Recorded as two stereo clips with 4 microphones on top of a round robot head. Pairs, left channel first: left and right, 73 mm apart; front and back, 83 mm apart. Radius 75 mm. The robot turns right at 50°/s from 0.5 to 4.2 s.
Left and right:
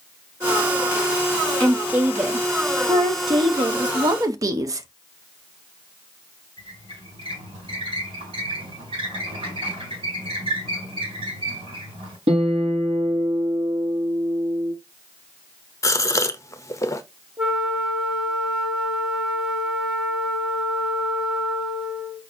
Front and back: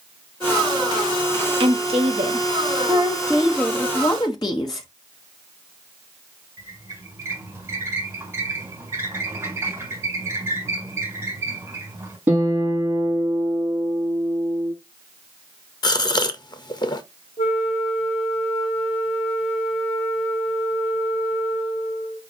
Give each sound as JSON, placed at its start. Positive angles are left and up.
{"t": 1.6, "sound": "a woman speaking", "azimuth_deg": 175, "distance_m": 0.7}
{"t": 6.6, "sound": "a squeak", "azimuth_deg": -105, "distance_m": 4.0}
{"t": 12.3, "sound": "a guitar", "azimuth_deg": -105, "distance_m": 3.0}
{"t": 15.8, "sound": "a gasp", "azimuth_deg": 40, "distance_m": 0.6}
{"t": 17.4, "sound": "a flute", "azimuth_deg": -10, "distance_m": 1.1}